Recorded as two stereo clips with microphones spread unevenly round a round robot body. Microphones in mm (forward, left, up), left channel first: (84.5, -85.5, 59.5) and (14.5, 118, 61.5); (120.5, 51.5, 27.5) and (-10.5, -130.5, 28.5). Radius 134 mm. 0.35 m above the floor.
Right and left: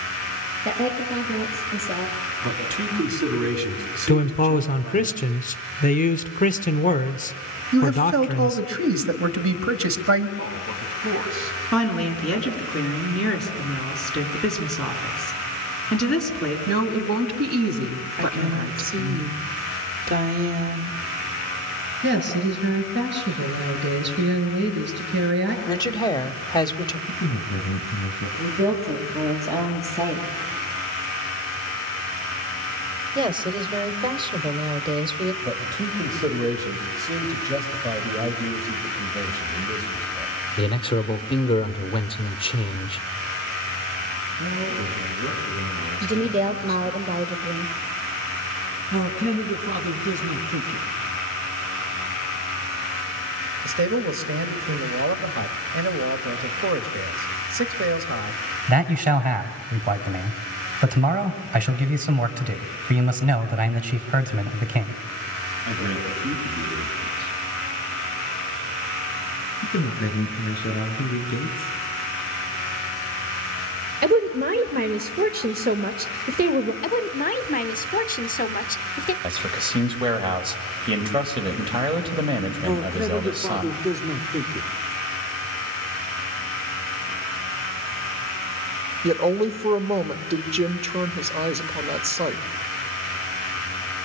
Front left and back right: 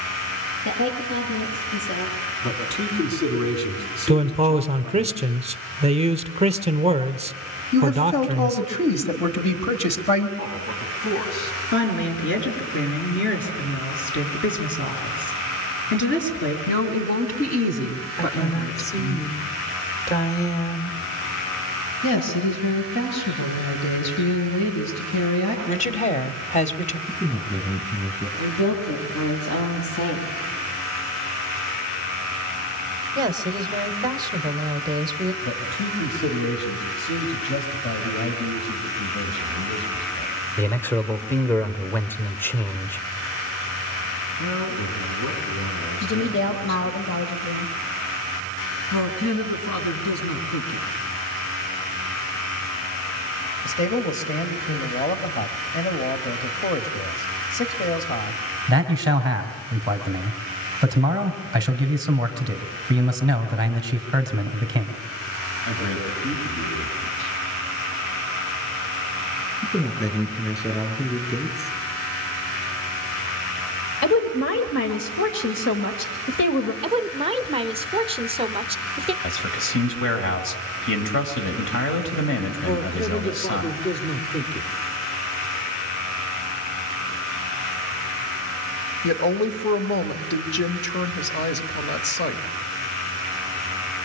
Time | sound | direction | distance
0.7 | a woman speaking | 35° left | 7 m
2.4 | a man speaking | 120° left | 3.5 m
4.1 | a man speaking | 85° right | 1.1 m
7.7 | a man speaking | 120° left | 1.8 m
10.4 | a man speaking | 85° left | 3.5 m
11.7 | a woman speaking | 15° left | 6 m
16.7 | a woman speaking | 115° left | 2.5 m
18.2 | a woman speaking | 125° left | 1.5 m
22.0 | a woman speaking | 70° left | 8 m
25.7 | a woman speaking | straight ahead | 1.6 m
27.1 | a man speaking | 30° right | 3.5 m
28.4 | a woman speaking | 30° left | 8.5 m
33.1 | a woman speaking | 170° left | 1.3 m
35.4 | a man speaking | 35° left | 2.5 m
40.6 | a man speaking | 20° right | 1.2 m
44.4 | a man speaking | 65° left | 5 m
46.0 | a woman speaking | 60° left | 1.4 m
48.9 | a man speaking | 50° left | 3.5 m
53.6 | a man speaking | 110° left | 1.5 m
58.7 | a man speaking | 160° left | 2 m
65.7 | a man speaking | 100° left | 5.5 m
69.6 | a man speaking | 25° right | 5.5 m
74.0 | a woman speaking | 70° left | 1.3 m
76.8 | a woman speaking | 75° right | 1.0 m
79.2 | a man speaking | 45° left | 2.5 m
82.6 | a man speaking | 50° left | 1.5 m
89.0 | a woman speaking | 55° left | 1.2 m